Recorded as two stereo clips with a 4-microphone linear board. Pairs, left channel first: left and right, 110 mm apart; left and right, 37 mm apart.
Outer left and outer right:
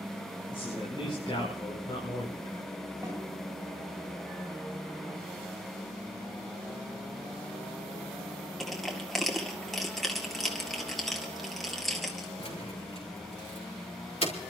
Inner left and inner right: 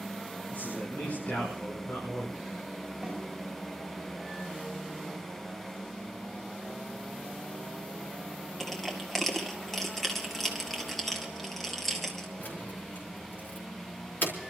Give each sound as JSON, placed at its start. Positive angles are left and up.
{"t": 0.5, "sound": "a man speaking", "side_deg": 45, "distance_m": 8.0}
{"t": 3.0, "sound": "a snare drum", "side_deg": -20, "distance_m": 9.0}
{"t": 8.6, "sound": "crushing", "side_deg": 0, "distance_m": 2.0}
{"t": 12.4, "sound": "keys jangling", "side_deg": 70, "distance_m": 4.0}